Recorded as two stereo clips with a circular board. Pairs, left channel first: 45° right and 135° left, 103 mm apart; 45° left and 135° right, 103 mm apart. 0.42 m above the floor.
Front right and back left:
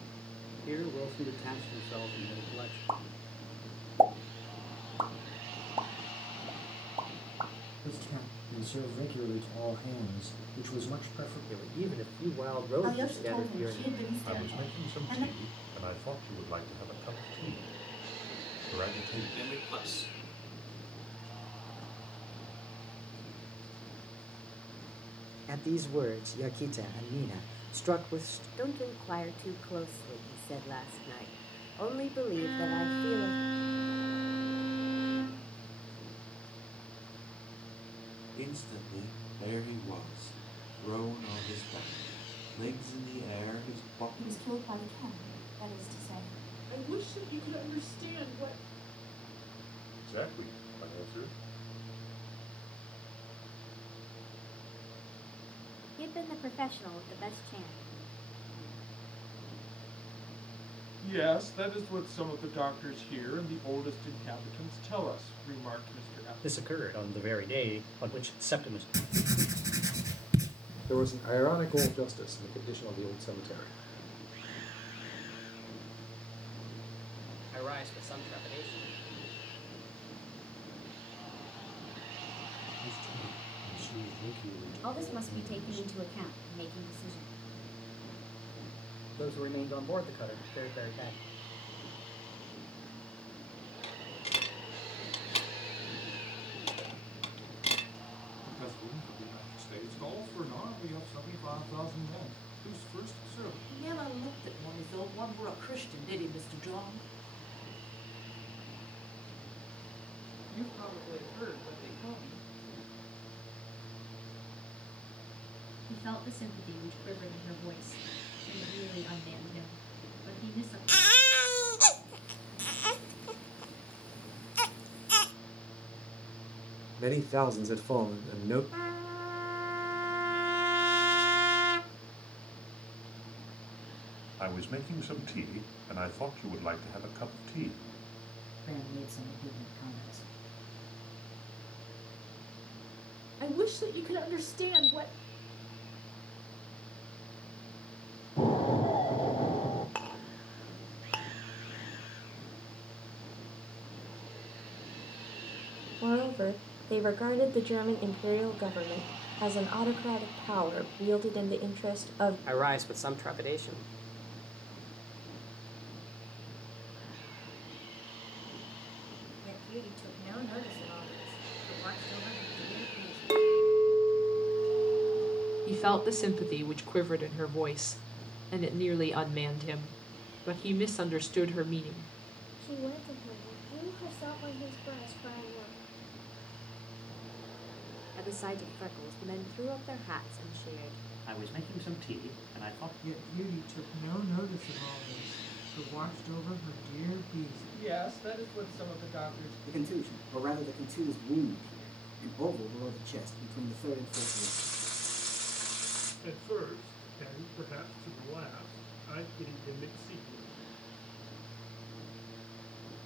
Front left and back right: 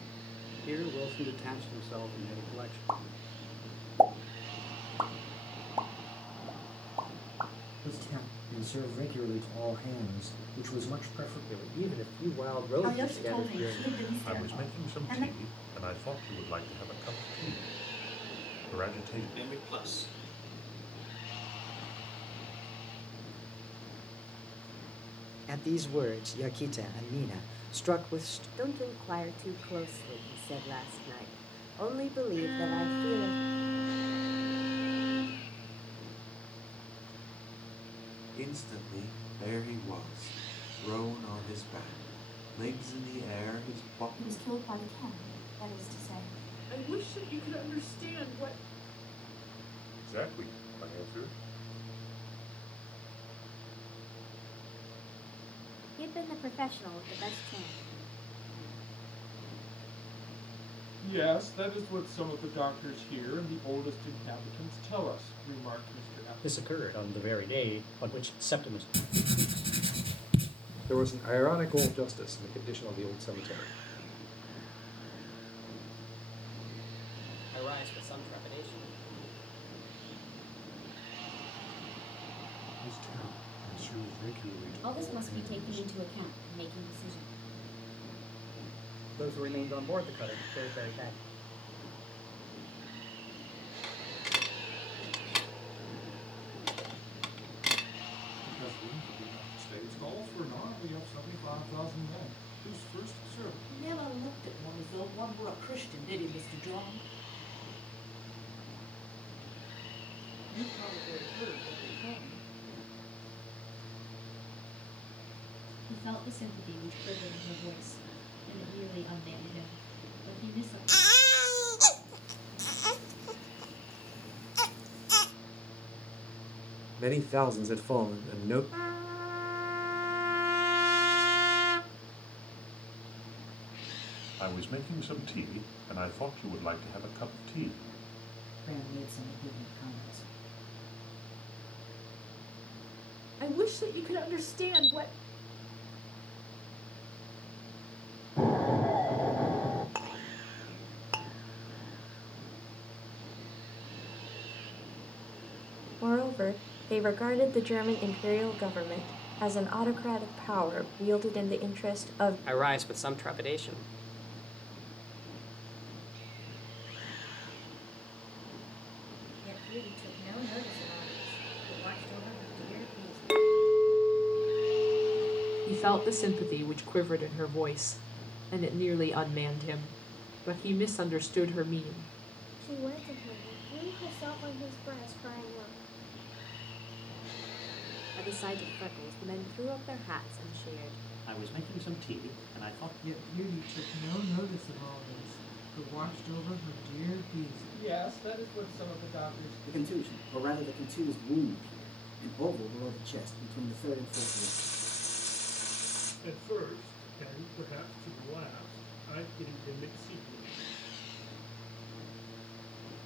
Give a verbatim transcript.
Here, Wilson detached himself and made a collection. This cat can serve regularly to all hands, which was much preferable, even if few wild roses scattered here and there. I was making some tea, and I thought you would like to have a cup of tea. For agitated plus. At these words, Yaquita and Nina, struck with... Don't inquire too closely, he said last night. Only believe that I feel it. Instantly, there he was, thrown on his back, legs in the air, his body... He was killed by the cat, that is to say. I wish that you could understand what... Exactly, I answered. He had been the professional with the best chance. Yes, that is what some of the doctors here and the oldest inhabitants tell us, remarked Mister Apple. This occurred on the very day on which Septimus... There was an ironic old justice in the condition of the old cemetery. I rise with some trepidation. All this must be taken into account in making decisions. Those who remained on board the cutter fared very bad. Because we for the United States calls for an army of seventy-five thousand men. Who's first served? He never looked at one as though one were a Christian, did he, Mister John? You probably heard what he told me. He felt the sympathy which quivered in her voice, and it really unmanned him, but he knew something. Many thousands had fallen, and no... I was making some tea, and I thought you would like to have a cup of tea. Graham made some indignant comments. I wish that you could understand what... Moreover, they regarded the German imperial government as an autocratic power wielded in the interest of... I rise with some trepidation. Yet Judy took no notice of all this, but watched over him. He felt the sympathy which quivered in her voice, and it nearly unmanned him, but he misunderstood her meaning. She went to him and threw herself on his breast, crying out. At the sight of Freckles, the men threw up their hats and cheered. I was making some tea, and I thought yet Lily took no notice of all this, but watched over her dear Beasley. Yes, that is what some of the doctors... The contusion, or rather the contused wound, an oval below the chest between the third and fourth ribs. At first, and perhaps to the last, I didn't admit secretly.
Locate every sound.
0.7 s a man speaking: 55° right, 1.4 m
2.9 s a pop: 175° left, 0.9 m
7.8 s a man speaking: 10° right, 2 m
11.5 s a man speaking: 80° left, 1.3 m
12.8 s a woman speaking: 90° left, 3 m
14.2 s a man speaking: 105° left, 2 m
19.4 s a man speaking: 45° left, 4.5 m
25.5 s a man speaking: 140° left, 0.7 m
28.6 s a woman speaking: 95° right, 1.0 m
32.4 s a violin: 45° left, 5 m
38.4 s a man speaking: 15° right, 3.5 m
44.2 s a woman speaking: 95° left, 3 m
46.7 s a woman speaking: 110° left, 1.9 m
50.0 s a man speaking: 15° right, 2 m
56.0 s a woman speaking: straight ahead, 0.9 m
61.0 s a woman speaking: 40° left, 2.5 m
66.4 s a man speaking: 75° left, 1.2 m
68.9 s writing: 165° right, 1.2 m
70.9 s a man speaking: 40° right, 1.2 m
77.5 s a man speaking: 55° left, 2 m
82.8 s a man speaking: 35° right, 2.5 m
84.8 s a woman speaking: 155° right, 1.5 m
89.2 s a man speaking: 80° right, 1.5 m
93.8 s a dropped coin: 50° right, 1.6 m
98.5 s a man speaking: 50° left, 4.5 m
103.7 s a woman speaking: 45° left, 5.5 m
110.5 s a woman speaking: 45° left, 4.5 m
115.9 s a woman speaking: 35° left, 5 m
120.9 s a baby crying: 15° left, 0.6 m
127.0 s a man speaking: 170° left, 1.0 m
128.7 s a trumpet: 175° right, 1.1 m
134.4 s a man speaking: 75° left, 1.8 m
138.7 s a man speaking: 10° left, 3 m
143.4 s a woman speaking: 175° left, 1.0 m
144.7 s a camera shutter: 145° right, 1.3 m
148.4 s an explosion: 30° right, 2.5 m
149.9 s a clink: 105° right, 0.5 m
156.0 s a woman speaking: 135° left, 1.1 m
162.5 s a man speaking: 135° left, 0.8 m
169.4 s a woman speaking: 45° left, 5 m
173.3 s a clink: 150° left, 0.6 m
175.7 s a woman speaking: 30° left, 1.1 m
182.6 s a woman speaking: 20° right, 1.0 m
188.2 s a woman speaking: 175° left, 0.8 m
191.3 s a man speaking: 60° left, 3 m
193.0 s a woman speaking: 15° left, 3.5 m
197.7 s a woman speaking: 45° left, 2.5 m
199.7 s a man speaking: 75° left, 3 m
204.1 s frying: 40° left, 5 m
206.2 s a man speaking: 55° left, 4.5 m